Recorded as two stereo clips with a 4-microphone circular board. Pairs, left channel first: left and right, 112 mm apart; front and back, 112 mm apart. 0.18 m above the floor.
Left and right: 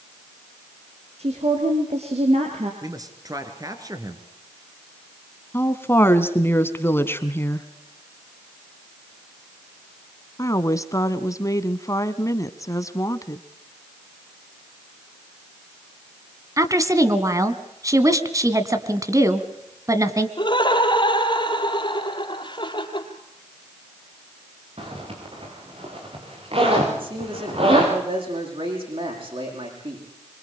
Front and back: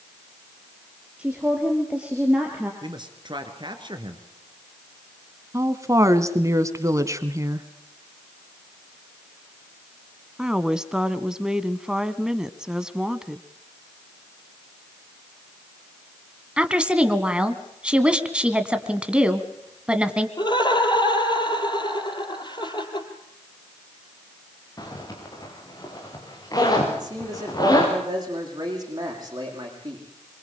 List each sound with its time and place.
1.2 s a woman speaking: 100° right, 3 m
2.8 s a man speaking: 140° right, 3 m
5.5 s a woman speaking: 145° left, 1.6 m
10.4 s a woman speaking: 100° left, 1.2 m
16.6 s a woman speaking: 110° right, 1.7 m
20.4 s laughter: 45° left, 4.5 m
24.8 s a zipper: 55° right, 7 m
26.9 s a man speaking: 125° right, 9.5 m